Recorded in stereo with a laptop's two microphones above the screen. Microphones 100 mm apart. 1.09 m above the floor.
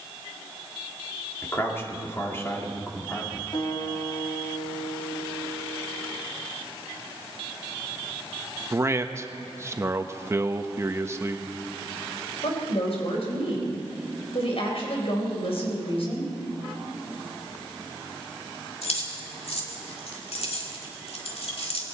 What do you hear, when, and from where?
1.4 s a man speaking: 25° left (ahead or behind), 2.0 m
3.5 s a guitar: 50° left (ahead or behind), 3 m
8.7 s a man speaking: 25° right (ahead or behind), 1.1 m
12.4 s a woman speaking: 70° left (ahead or behind), 4 m
18.8 s keys jangling: 80° left, 2.5 m